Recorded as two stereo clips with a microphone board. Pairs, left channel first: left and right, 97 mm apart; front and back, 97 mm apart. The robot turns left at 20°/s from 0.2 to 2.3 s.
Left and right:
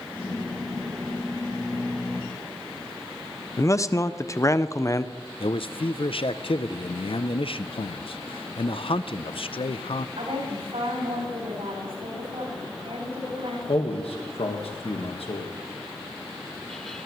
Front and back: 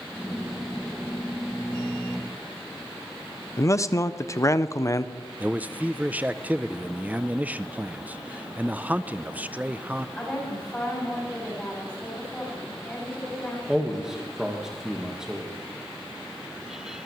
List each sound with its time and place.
3.6 s a man speaking: 45° left, 0.6 m
5.4 s a man speaking: 105° left, 0.6 m
10.2 s a woman speaking: 80° right, 7.5 m
13.7 s a man speaking: 95° left, 1.5 m